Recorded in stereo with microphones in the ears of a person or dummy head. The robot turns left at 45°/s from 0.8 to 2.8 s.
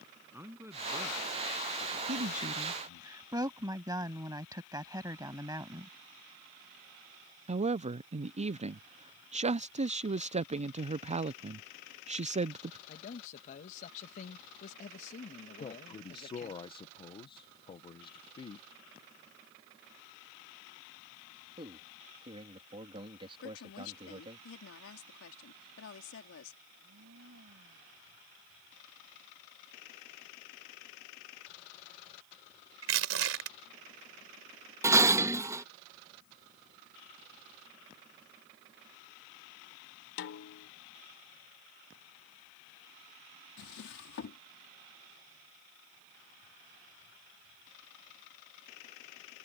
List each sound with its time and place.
0.3 s a man speaking: 170° right; by 3.1 s 100° left
2.1 s a woman speaking: 130° right; by 5.9 s 160° right
7.5 s a woman speaking: 35° right (ahead or behind)
12.9 s a man speaking: 40° left (ahead or behind)
15.6 s a man speaking: 25° left (ahead or behind)
21.6 s a man speaking: 30° right (ahead or behind)
23.4 s a woman speaking: 75° left (ahead or behind)
26.7 s a blender: 80° right
32.8 s crushing: 80° right
34.8 s dishes clattering: 15° right (ahead or behind)
40.2 s a snare drum: 65° left (ahead or behind)
43.6 s a drawer: 65° left (ahead or behind)